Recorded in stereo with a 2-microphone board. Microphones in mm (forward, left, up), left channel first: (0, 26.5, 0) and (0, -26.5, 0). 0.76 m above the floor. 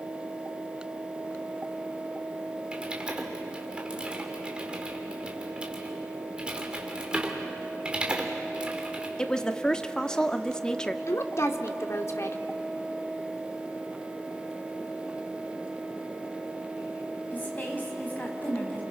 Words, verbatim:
It was the first fossil of this nature. And what does make the roads red?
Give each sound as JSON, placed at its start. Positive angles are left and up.
{"t": 2.7, "sound": "typing on a keyboard", "side_deg": -20, "distance_m": 2.5}
{"t": 9.2, "sound": "a woman speaking", "side_deg": 15, "distance_m": 1.0}
{"t": 11.1, "sound": "a woman speaking", "side_deg": 60, "distance_m": 1.5}
{"t": 17.3, "sound": "a woman speaking", "side_deg": 30, "distance_m": 4.5}